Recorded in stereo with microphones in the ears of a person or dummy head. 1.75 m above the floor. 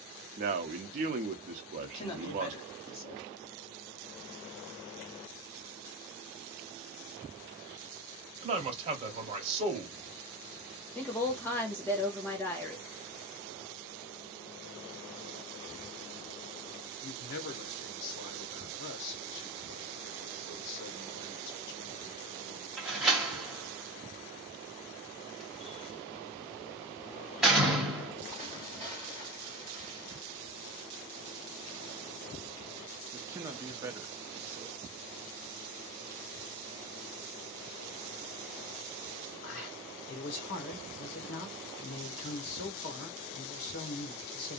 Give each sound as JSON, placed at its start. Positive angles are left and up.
{"t": 0.4, "sound": "a man speaking", "side_deg": -35, "distance_m": 0.5}
{"t": 1.8, "sound": "a man speaking", "side_deg": 30, "distance_m": 1.7}
{"t": 8.4, "sound": "a man speaking", "side_deg": -35, "distance_m": 1.2}
{"t": 10.9, "sound": "a woman speaking", "side_deg": 10, "distance_m": 0.8}
{"t": 17.0, "sound": "a man speaking", "side_deg": 55, "distance_m": 0.8}
{"t": 22.8, "sound": "a door slam", "side_deg": 0, "distance_m": 1.2}
{"t": 28.3, "sound": "a splash", "side_deg": 0, "distance_m": 1.3}
{"t": 33.1, "sound": "a man speaking", "side_deg": -15, "distance_m": 0.5}
{"t": 39.4, "sound": "a man speaking", "side_deg": 50, "distance_m": 1.0}